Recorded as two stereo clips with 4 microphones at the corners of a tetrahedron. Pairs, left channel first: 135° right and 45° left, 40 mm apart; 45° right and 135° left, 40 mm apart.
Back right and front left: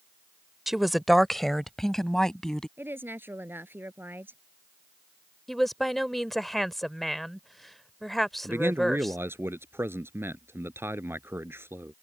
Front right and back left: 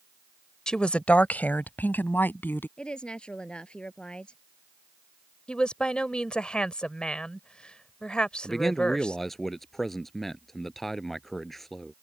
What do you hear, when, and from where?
0.7 s a woman speaking: 20° right; by 2.7 s 60° right
2.8 s a woman speaking: 20° left
5.5 s a woman speaking: 50° right
8.4 s a man speaking: 40° left